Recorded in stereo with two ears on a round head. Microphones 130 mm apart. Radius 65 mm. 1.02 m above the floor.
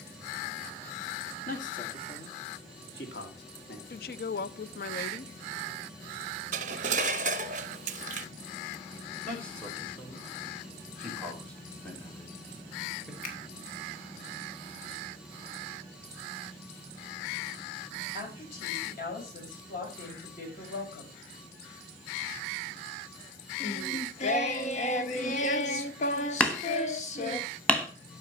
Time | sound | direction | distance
1.5 | a man speaking | 55° left (ahead or behind) | 1.8 m
3.9 | a woman speaking | 70° left (ahead or behind) | 0.6 m
6.5 | cutlery clinking | 55° right (ahead or behind) | 0.6 m
9.2 | a man speaking | 10° left (ahead or behind) | 4 m
13.2 | a finger snap | 65° left (ahead or behind) | 2.5 m
18.1 | a woman speaking | 65° left (ahead or behind) | 5.5 m
23.6 | singing | 50° left (ahead or behind) | 1.0 m
26.4 | hammering | 10° left (ahead or behind) | 1.2 m